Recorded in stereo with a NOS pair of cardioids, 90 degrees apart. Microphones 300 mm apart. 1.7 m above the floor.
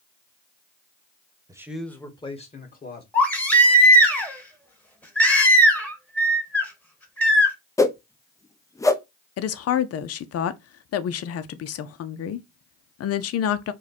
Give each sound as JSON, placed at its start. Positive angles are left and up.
{"t": 1.5, "sound": "a man speaking", "azimuth_deg": -15, "distance_m": 1.2}
{"t": 3.1, "sound": "a baby crying", "azimuth_deg": 5, "distance_m": 1.4}
{"t": 7.8, "sound": "a whoosh", "azimuth_deg": 10, "distance_m": 0.7}
{"t": 9.4, "sound": "a woman speaking", "azimuth_deg": 55, "distance_m": 0.6}